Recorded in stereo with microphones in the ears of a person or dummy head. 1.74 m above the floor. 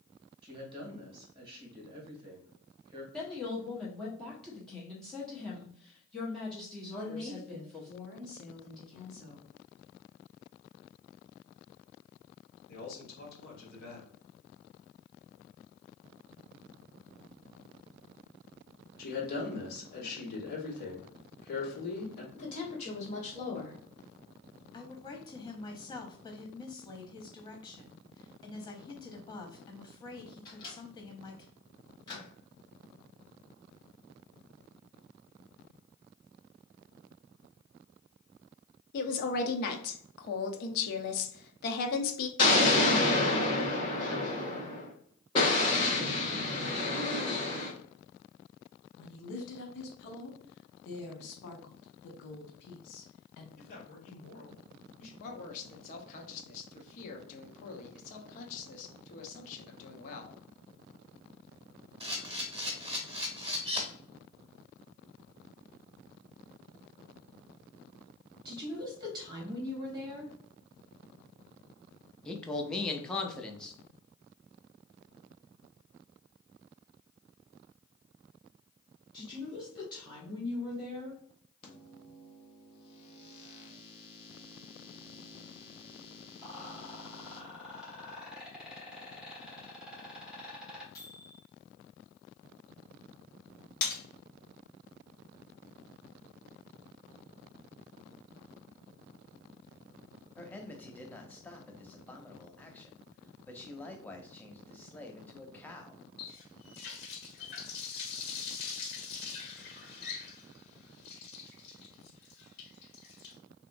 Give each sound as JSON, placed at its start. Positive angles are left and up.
{"t": 0.4, "sound": "a woman speaking", "side_deg": -20, "distance_m": 1.7}
{"t": 3.1, "sound": "a woman speaking", "side_deg": 5, "distance_m": 1.1}
{"t": 6.9, "sound": "a woman speaking", "side_deg": 5, "distance_m": 1.9}
{"t": 12.7, "sound": "a man speaking", "side_deg": 60, "distance_m": 1.6}
{"t": 19.0, "sound": "a woman speaking", "side_deg": 55, "distance_m": 1.6}
{"t": 22.3, "sound": "a woman speaking", "side_deg": 40, "distance_m": 1.3}
{"t": 24.7, "sound": "a woman speaking", "side_deg": 20, "distance_m": 0.6}
{"t": 30.4, "sound": "a microwave", "side_deg": 25, "distance_m": 1.6}
{"t": 38.9, "sound": "a woman speaking", "side_deg": 55, "distance_m": 0.7}
{"t": 42.4, "sound": "an explosion", "side_deg": 30, "distance_m": 1.9}
{"t": 49.0, "sound": "a woman speaking", "side_deg": 65, "distance_m": 1.0}
{"t": 53.6, "sound": "a man speaking", "side_deg": 40, "distance_m": 2.0}
{"t": 55.2, "sound": "a man speaking", "side_deg": 50, "distance_m": 0.9}
{"t": 62.0, "sound": "a camera shutter", "side_deg": -30, "distance_m": 0.6}
{"t": 68.5, "sound": "a woman speaking", "side_deg": -20, "distance_m": 1.6}
{"t": 72.2, "sound": "a man speaking", "side_deg": 5, "distance_m": 0.5}
{"t": 79.1, "sound": "a woman speaking", "side_deg": 30, "distance_m": 1.0}
{"t": 81.6, "sound": "a microwave", "side_deg": 30, "distance_m": 1.0}
{"t": 86.4, "sound": "a rattle", "side_deg": 0, "distance_m": 1.7}
{"t": 91.0, "sound": "a microwave", "side_deg": 20, "distance_m": 1.3}
{"t": 93.8, "sound": "breaking glass", "side_deg": 55, "distance_m": 1.7}
{"t": 100.4, "sound": "a man speaking", "side_deg": 10, "distance_m": 0.5}
{"t": 106.2, "sound": "a running tap", "side_deg": 60, "distance_m": 1.7}